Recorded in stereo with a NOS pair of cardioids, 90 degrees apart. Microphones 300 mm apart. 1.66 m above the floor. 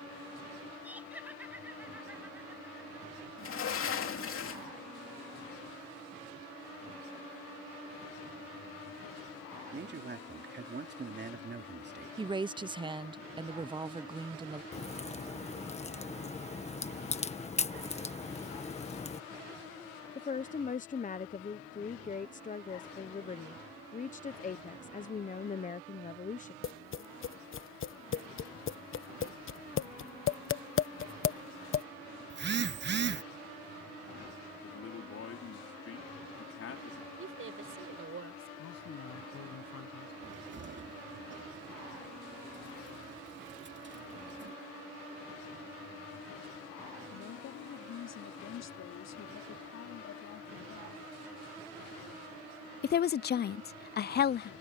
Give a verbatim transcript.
Major Lackland had once been a man of note in the state. He raised his hand, and the revolver gleamed in the... The first and most dramatic of the three great struggles for liberty reached its apex, as we know, in the American Revolution. If there was a giant, a hellhound,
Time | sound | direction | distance
0.8 | laughter | 5° right | ?
3.4 | a sliding door | 50° left | ?
9.7 | a man speaking | 40° right | ?
12.2 | a woman speaking | 15° right | ?
14.7 | a crack | 25° left | ?
20.1 | a woman speaking | 25° left | ?
26.6 | tapping | 45° left | ?
32.3 | a phone buzzing | 40° right | ?
34.6 | a man speaking | 50° left | ?
37.2 | a woman speaking | 45° right | ?
38.6 | a man speaking | 60° left | ?
40.2 | a cupboard door | 40° right | ?
47.1 | a woman speaking | 65° left | ?
52.8 | a woman speaking | 35° left | ?